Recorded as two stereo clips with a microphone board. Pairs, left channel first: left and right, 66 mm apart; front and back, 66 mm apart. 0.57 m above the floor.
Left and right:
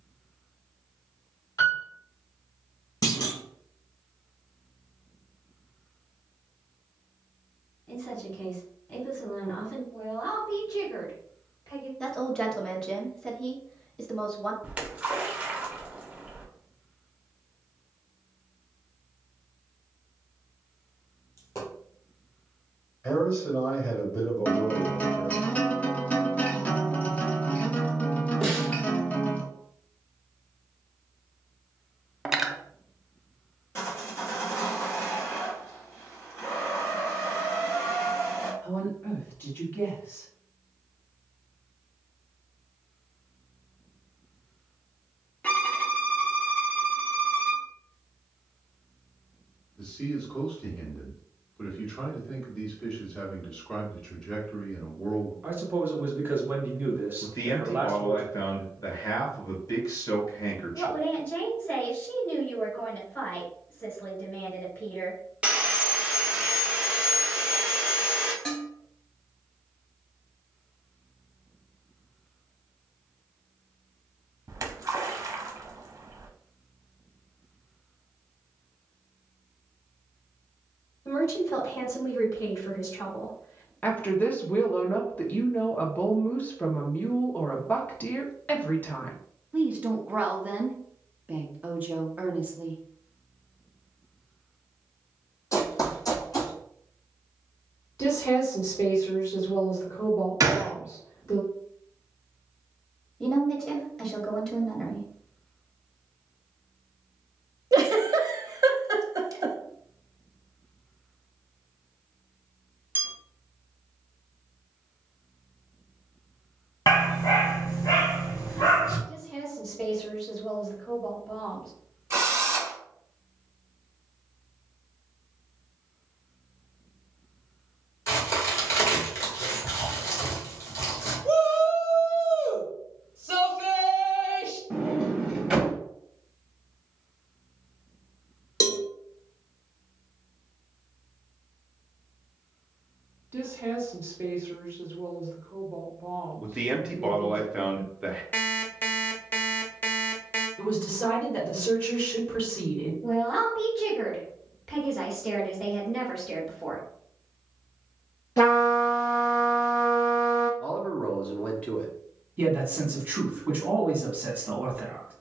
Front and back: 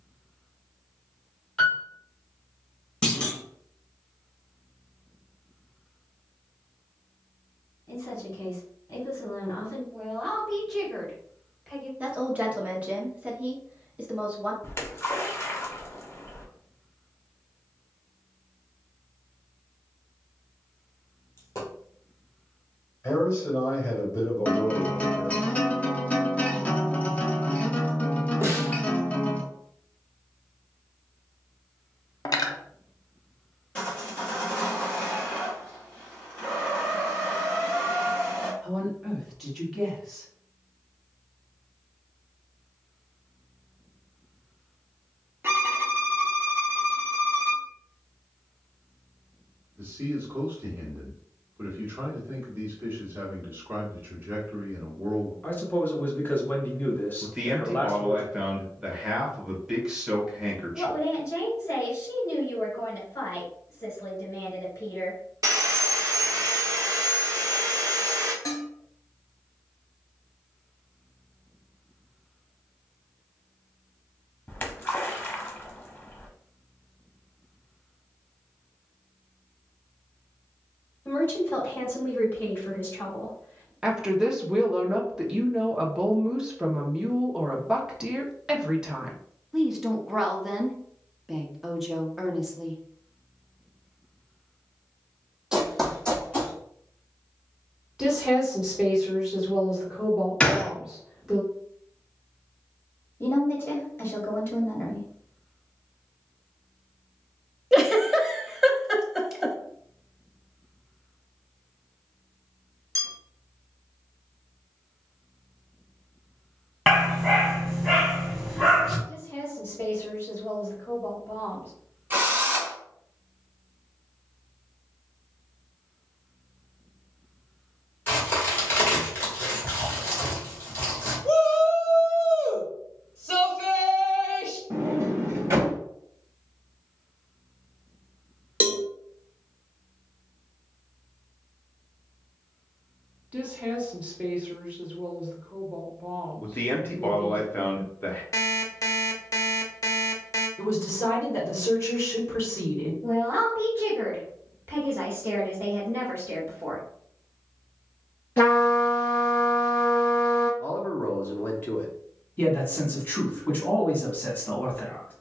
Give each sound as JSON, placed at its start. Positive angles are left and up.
{"t": 1.6, "sound": "a piano", "azimuth_deg": 75, "distance_m": 1.9}
{"t": 3.0, "sound": "a clunk", "azimuth_deg": 75, "distance_m": 1.1}
{"t": 7.9, "sound": "a woman speaking", "azimuth_deg": 35, "distance_m": 2.0}
{"t": 9.9, "sound": "a woman speaking", "azimuth_deg": 85, "distance_m": 1.7}
{"t": 12.0, "sound": "a woman speaking", "azimuth_deg": 160, "distance_m": 0.8}
{"t": 14.6, "sound": "a splash", "azimuth_deg": -25, "distance_m": 0.8}
{"t": 21.4, "sound": "a dropped coin", "azimuth_deg": 40, "distance_m": 1.6}
{"t": 23.0, "sound": "a man speaking", "azimuth_deg": 40, "distance_m": 1.9}
{"t": 24.4, "sound": "a guitar", "azimuth_deg": 45, "distance_m": 0.6}
{"t": 28.4, "sound": "a snare drum", "azimuth_deg": 175, "distance_m": 1.5}
{"t": 32.2, "sound": "cutlery clinking", "azimuth_deg": -5, "distance_m": 0.5}
{"t": 33.8, "sound": "sawing", "azimuth_deg": 65, "distance_m": 1.5}
{"t": 38.6, "sound": "a woman speaking", "azimuth_deg": 85, "distance_m": 1.4}
{"t": 45.4, "sound": "a violin", "azimuth_deg": 145, "distance_m": 0.8}
{"t": 49.8, "sound": "a man speaking", "azimuth_deg": 165, "distance_m": 1.4}
{"t": 55.4, "sound": "a man speaking", "azimuth_deg": -45, "distance_m": 1.1}
{"t": 57.2, "sound": "a man speaking", "azimuth_deg": 100, "distance_m": 1.5}
{"t": 60.7, "sound": "a woman speaking", "azimuth_deg": 30, "distance_m": 2.0}
{"t": 65.4, "sound": "sawing", "azimuth_deg": -160, "distance_m": 0.7}
{"t": 68.5, "sound": "dishes clattering", "azimuth_deg": 10, "distance_m": 0.9}
{"t": 74.5, "sound": "a splash", "azimuth_deg": -60, "distance_m": 0.9}
{"t": 81.0, "sound": "a woman speaking", "azimuth_deg": 55, "distance_m": 2.0}
{"t": 83.8, "sound": "a woman speaking", "azimuth_deg": 115, "distance_m": 0.7}
{"t": 89.5, "sound": "a woman speaking", "azimuth_deg": -105, "distance_m": 0.6}
{"t": 95.5, "sound": "running footsteps", "azimuth_deg": 100, "distance_m": 0.9}
{"t": 98.0, "sound": "a woman speaking", "azimuth_deg": 100, "distance_m": 1.4}
{"t": 100.4, "sound": "a gunshot", "azimuth_deg": -75, "distance_m": 0.9}
{"t": 103.2, "sound": "a woman speaking", "azimuth_deg": 10, "distance_m": 1.4}
{"t": 107.7, "sound": "a giggle", "azimuth_deg": -95, "distance_m": 0.7}
{"t": 113.0, "sound": "a bell", "azimuth_deg": -155, "distance_m": 1.0}
{"t": 116.9, "sound": "a dog barking", "azimuth_deg": 90, "distance_m": 1.2}
{"t": 119.1, "sound": "a woman speaking", "azimuth_deg": 10, "distance_m": 1.3}
{"t": 122.1, "sound": "a drill", "azimuth_deg": -125, "distance_m": 0.9}
{"t": 128.1, "sound": "a crack", "azimuth_deg": 55, "distance_m": 1.6}
{"t": 131.2, "sound": "a shout", "azimuth_deg": -55, "distance_m": 1.2}
{"t": 134.7, "sound": "a sliding door", "azimuth_deg": -165, "distance_m": 1.3}
{"t": 138.6, "sound": "a cowbell", "azimuth_deg": 115, "distance_m": 0.5}
{"t": 143.3, "sound": "a woman speaking", "azimuth_deg": -120, "distance_m": 1.0}
{"t": 146.4, "sound": "a man speaking", "azimuth_deg": -25, "distance_m": 0.8}
{"t": 148.3, "sound": "an alarm clock", "azimuth_deg": 30, "distance_m": 0.7}
{"t": 150.6, "sound": "a woman speaking", "azimuth_deg": 30, "distance_m": 1.4}
{"t": 153.0, "sound": "a woman speaking", "azimuth_deg": 175, "distance_m": 1.5}
{"t": 158.4, "sound": "a trumpet", "azimuth_deg": 55, "distance_m": 2.0}
{"t": 160.6, "sound": "a man speaking", "azimuth_deg": 30, "distance_m": 0.8}
{"t": 162.4, "sound": "a man speaking", "azimuth_deg": -45, "distance_m": 1.2}